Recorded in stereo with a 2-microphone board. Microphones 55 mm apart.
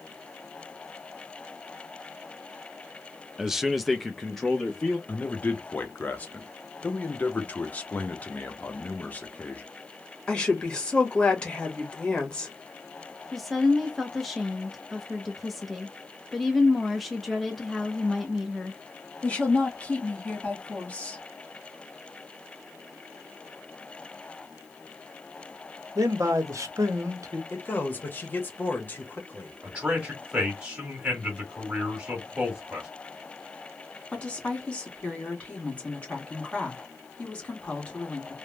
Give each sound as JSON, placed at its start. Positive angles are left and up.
{"t": 3.4, "sound": "a man speaking", "side_deg": -10, "distance_m": 0.6}
{"t": 5.1, "sound": "a man speaking", "side_deg": 25, "distance_m": 0.7}
{"t": 10.3, "sound": "a woman speaking", "side_deg": 15, "distance_m": 1.4}
{"t": 13.3, "sound": "a woman speaking", "side_deg": 0, "distance_m": 0.6}
{"t": 19.2, "sound": "a woman speaking", "side_deg": 25, "distance_m": 1.5}
{"t": 25.9, "sound": "a man speaking", "side_deg": -65, "distance_m": 0.8}
{"t": 27.5, "sound": "a man speaking", "side_deg": 30, "distance_m": 1.0}
{"t": 29.6, "sound": "a man speaking", "side_deg": -20, "distance_m": 1.8}
{"t": 34.1, "sound": "a woman speaking", "side_deg": 20, "distance_m": 1.7}